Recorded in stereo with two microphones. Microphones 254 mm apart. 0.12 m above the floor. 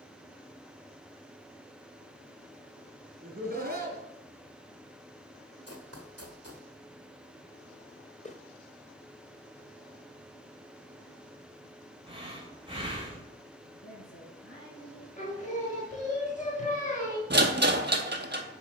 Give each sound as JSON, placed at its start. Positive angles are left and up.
{"t": 3.2, "sound": "laughter", "side_deg": -40, "distance_m": 1.4}
{"t": 5.7, "sound": "running footsteps", "side_deg": -65, "distance_m": 1.8}
{"t": 8.2, "sound": "footsteps", "side_deg": 30, "distance_m": 0.7}
{"t": 12.1, "sound": "breathing", "side_deg": -20, "distance_m": 1.7}
{"t": 13.7, "sound": "a woman speaking", "side_deg": 55, "distance_m": 3.0}
{"t": 15.2, "sound": "singing", "side_deg": 30, "distance_m": 1.9}
{"t": 17.3, "sound": "a rattle", "side_deg": -45, "distance_m": 0.9}